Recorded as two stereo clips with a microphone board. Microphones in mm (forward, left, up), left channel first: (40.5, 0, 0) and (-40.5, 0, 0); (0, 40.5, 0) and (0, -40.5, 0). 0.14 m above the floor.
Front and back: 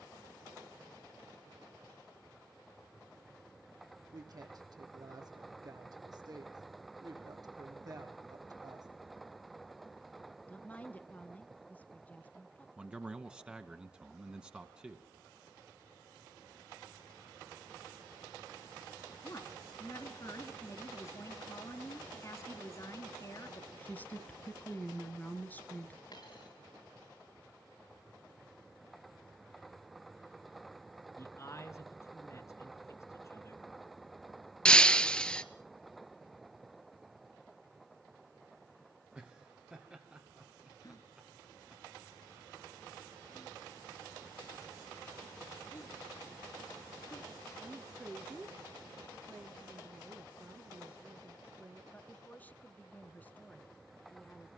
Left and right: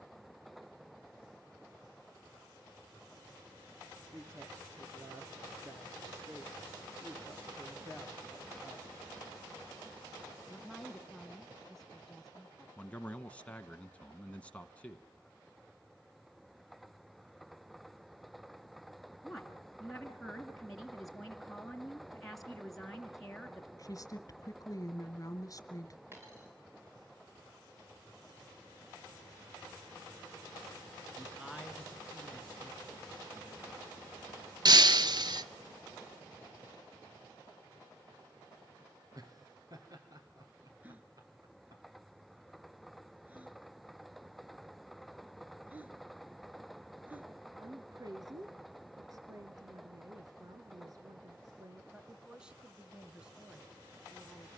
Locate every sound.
4.1 s a woman speaking: 145° right, 5 m
10.5 s a woman speaking: 5° left, 1.1 m
12.8 s a man speaking: 130° left, 1.1 m
19.2 s a woman speaking: 5° left, 2 m
23.8 s a woman speaking: 65° left, 1.7 m
26.1 s a dropped coin: 30° right, 6 m
31.2 s a man speaking: 5° right, 1.9 m
34.6 s breaking glass: 75° right, 0.9 m
39.1 s laughter: 105° right, 2.5 m
40.8 s a gasp: 25° right, 1.8 m
47.6 s a woman speaking: 110° right, 1.7 m
51.9 s a woman speaking: 25° right, 1.1 m